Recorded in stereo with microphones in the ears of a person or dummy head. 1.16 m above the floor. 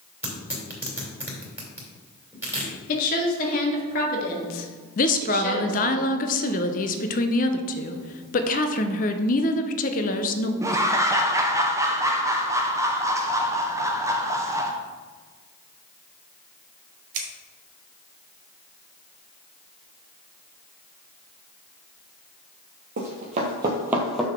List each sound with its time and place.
0.2 s tearing paper: 15° right (ahead or behind), 3 m
2.9 s a woman speaking: 50° left (ahead or behind), 1.7 m
5.0 s a woman speaking: 45° left (ahead or behind), 0.7 m
10.6 s laughter: 10° right (ahead or behind), 0.8 m
17.1 s scissors: 45° right (ahead or behind), 1.2 m
23.0 s running footsteps: 40° right (ahead or behind), 1.5 m; by 24.3 s centre (ahead or behind), 1.3 m